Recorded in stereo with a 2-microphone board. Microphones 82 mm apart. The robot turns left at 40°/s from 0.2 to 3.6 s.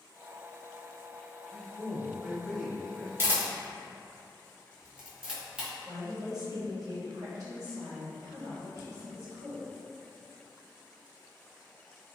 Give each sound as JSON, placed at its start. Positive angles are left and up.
{"t": 1.5, "sound": "a man speaking", "azimuth_deg": -135, "distance_m": 0.8}
{"t": 3.2, "sound": "a camera shutter", "side_deg": -30, "distance_m": 0.7}
{"t": 5.8, "sound": "a woman speaking", "side_deg": -50, "distance_m": 1.3}